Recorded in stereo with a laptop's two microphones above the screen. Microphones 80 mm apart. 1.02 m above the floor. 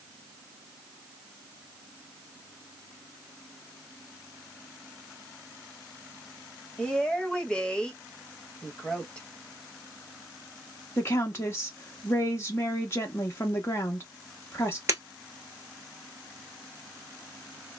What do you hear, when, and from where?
6.8 s a woman speaking: 10° left (ahead or behind), 0.6 m
11.0 s a woman speaking: 35° left (ahead or behind), 0.6 m
14.9 s breaking glass: 35° right (ahead or behind), 1.2 m